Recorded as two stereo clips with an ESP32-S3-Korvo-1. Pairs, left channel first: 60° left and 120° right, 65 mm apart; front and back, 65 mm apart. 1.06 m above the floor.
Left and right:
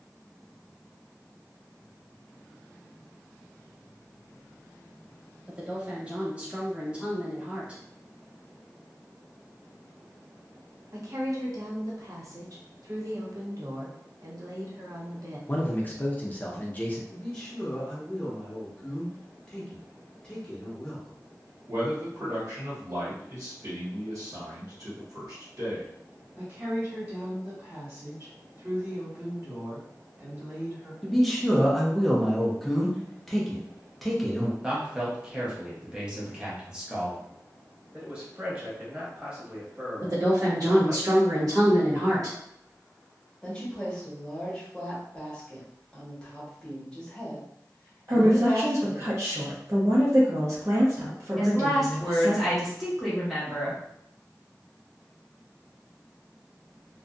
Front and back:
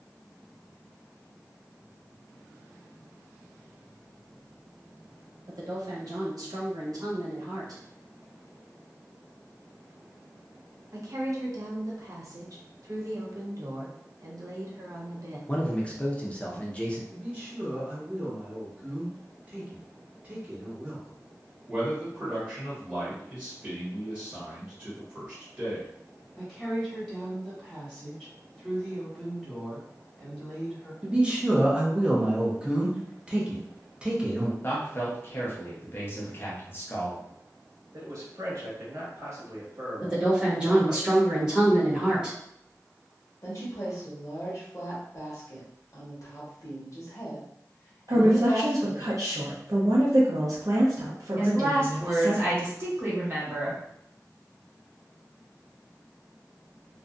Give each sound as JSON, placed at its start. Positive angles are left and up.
{"t": 5.5, "sound": "a woman speaking", "azimuth_deg": 170, "distance_m": 1.0}
{"t": 10.9, "sound": "a woman speaking", "azimuth_deg": -150, "distance_m": 0.8}
{"t": 15.5, "sound": "a man speaking", "azimuth_deg": 45, "distance_m": 0.6}
{"t": 17.1, "sound": "a man speaking", "azimuth_deg": 130, "distance_m": 0.9}
{"t": 21.7, "sound": "a man speaking", "azimuth_deg": -100, "distance_m": 1.1}
{"t": 26.4, "sound": "a woman speaking", "azimuth_deg": -80, "distance_m": 1.6}
{"t": 31.0, "sound": "a man speaking", "azimuth_deg": 145, "distance_m": 0.6}
{"t": 34.6, "sound": "a man speaking", "azimuth_deg": -45, "distance_m": 0.8}
{"t": 37.9, "sound": "a man speaking", "azimuth_deg": 170, "distance_m": 1.1}
{"t": 40.0, "sound": "a woman speaking", "azimuth_deg": -95, "distance_m": 1.1}
{"t": 43.4, "sound": "a woman speaking", "azimuth_deg": -10, "distance_m": 1.1}
{"t": 48.1, "sound": "a woman speaking", "azimuth_deg": -160, "distance_m": 0.6}
{"t": 51.4, "sound": "a woman speaking", "azimuth_deg": 155, "distance_m": 0.7}